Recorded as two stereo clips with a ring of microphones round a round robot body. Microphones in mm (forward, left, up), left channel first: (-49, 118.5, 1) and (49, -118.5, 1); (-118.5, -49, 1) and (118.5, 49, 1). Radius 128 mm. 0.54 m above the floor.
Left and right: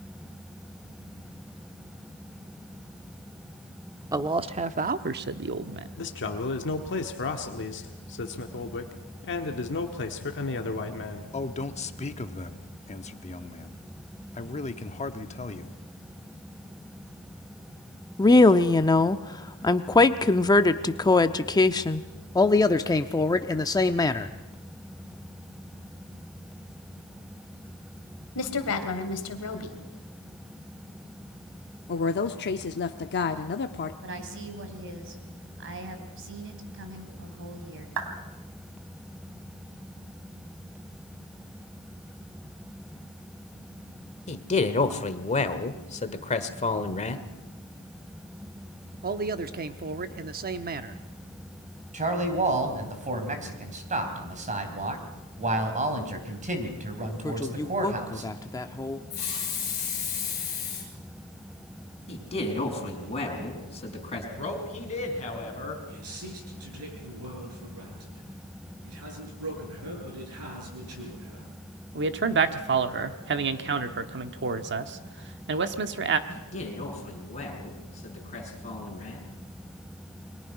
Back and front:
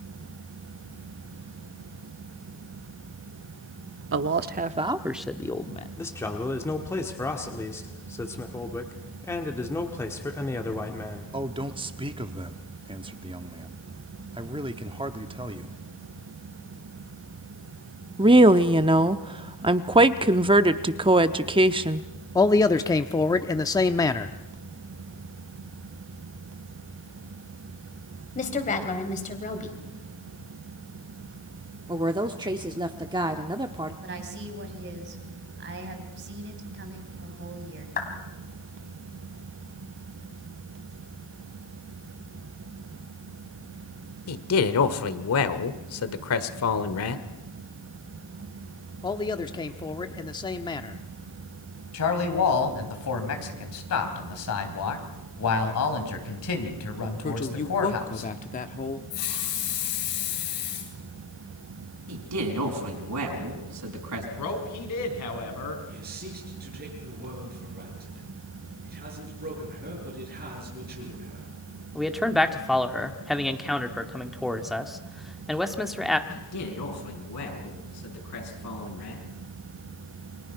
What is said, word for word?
A lost half hour, said the old man. This jungle is no place for us, at least, said Smith Oldwick. And it is no place for any other white man. Oh, don't speak of them, answered the young man. I really can hardly tell you. Really, you know, I'm quite converted to coeducation. All the others came forward in the same manner. Mister Rattler and Mister Roby. Or were those traces left the guide another part? But I see what it is. I have seen it coming for a whole year now. He did it awfully well, said the crestfallen rat. All the others came forward in the same manner. Charlie Wall and the four Mexicans stopped on the sidewalk, while Ollinger continued to run towards the courthouse. Go back to that hole. He did it awfully well, said the crest. Rope he did, however. He has ceased to take the world for granted. It hasn't broken her, but it has matured her. We had turned back to follow her, having encountered her coming towards us, and Westminster Abbey did it awfully well, said the crestfallen rat.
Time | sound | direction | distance
4.1 | a man speaking | 5° left | 1.0 m
6.0 | a man speaking | 125° left | 1.5 m
11.3 | a man speaking | 75° left | 1.1 m
18.2 | a woman speaking | 60° left | 0.7 m
22.4 | a man speaking | 155° left | 0.6 m
28.4 | a woman speaking | 140° left | 3 m
31.9 | a woman speaking | 90° left | 0.8 m
34.0 | a woman speaking | 25° right | 3.5 m
38.0 | a clap | 100° right | 3 m
44.3 | a man speaking | 175° left | 1.6 m
49.0 | a man speaking | 95° right | 0.9 m
51.9 | a man speaking | 130° right | 3.5 m
57.2 | a woman speaking | 175° left | 1.1 m
59.1 | a hiss | 175° left | 9 m
62.1 | a man speaking | 45° left | 5.5 m
64.3 | a man speaking | 175° left | 5.5 m
65.9 | a man speaking | 35° right | 8.5 m
72.0 | a man speaking | 65° right | 1.3 m
76.3 | a man speaking | straight behind | 6.5 m